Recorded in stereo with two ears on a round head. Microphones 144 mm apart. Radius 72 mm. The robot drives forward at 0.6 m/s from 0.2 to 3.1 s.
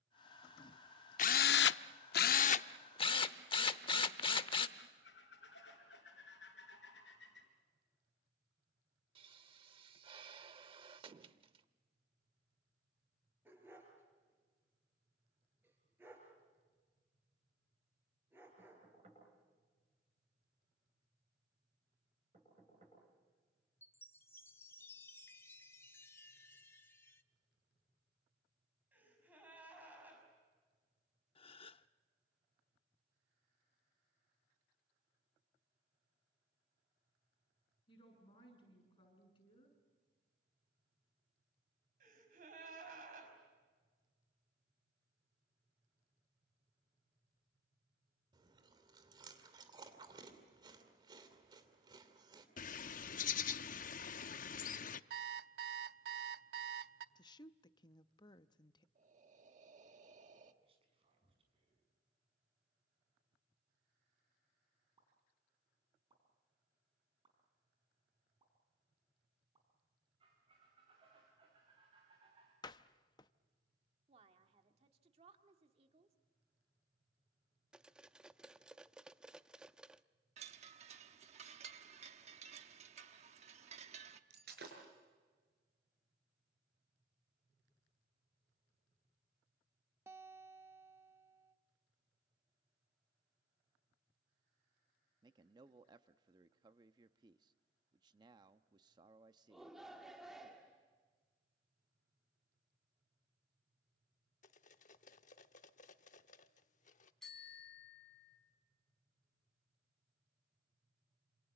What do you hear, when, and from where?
1.2 s a drill: 50° left (ahead or behind), 0.6 m; by 4.7 s 35° left (ahead or behind), 0.9 m
4.8 s a squeak: 85° left, 4 m
9.2 s a pop: 35° right (ahead or behind), 0.8 m
13.4 s a dog barking: 15° right (ahead or behind), 5 m
18.6 s knocking: 40° right (ahead or behind), 9 m
23.8 s a chime: 15° left (ahead or behind), 0.7 m
28.9 s a gasp: 10° right (ahead or behind), 6.5 m
31.4 s a gasp: 35° left (ahead or behind), 0.5 m
37.9 s a woman speaking: 35° left (ahead or behind), 7 m
42.0 s a gasp: 55° right (ahead or behind), 5.5 m
48.3 s chewing: 30° right (ahead or behind), 2.5 m
52.6 s a bird: 55° left (ahead or behind), 0.6 m
55.1 s an alarm clock: 70° right (ahead or behind), 0.7 m
57.1 s a woman speaking: 25° left (ahead or behind), 0.6 m
59.0 s breathing: 50° right (ahead or behind), 1.5 m
60.6 s whispering: 35° right (ahead or behind), 7 m
65.0 s a pop: 30° right (ahead or behind), 5 m
70.2 s a squeak: 35° right (ahead or behind), 7.5 m
72.6 s a door slam: 25° left (ahead or behind), 0.6 m
74.1 s a woman speaking: 40° right (ahead or behind), 2.0 m
77.7 s cutlery clinking: 5° right (ahead or behind), 0.6 m
80.4 s a chime: 40° right (ahead or behind), 1.0 m
84.3 s breaking glass: 75° right (ahead or behind), 6 m
90.1 s a guitar: 15° right (ahead or behind), 0.9 m
95.2 s a man speaking: 25° right (ahead or behind), 0.7 m
99.5 s a shout: centre (ahead or behind), 1.9 m
104.4 s cutlery clinking: 50° left (ahead or behind), 0.8 m
107.2 s a bicycle bell: 5° left (ahead or behind), 4.5 m